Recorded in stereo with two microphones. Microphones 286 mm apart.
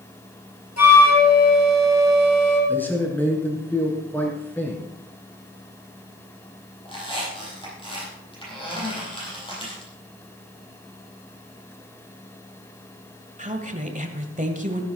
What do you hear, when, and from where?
0.8 s a flute: 80° left, 4 m
2.7 s a man speaking: 5° left (ahead or behind), 4.5 m
6.8 s a squeak: 20° left (ahead or behind), 7 m
13.4 s a woman speaking: 30° right (ahead or behind), 1.5 m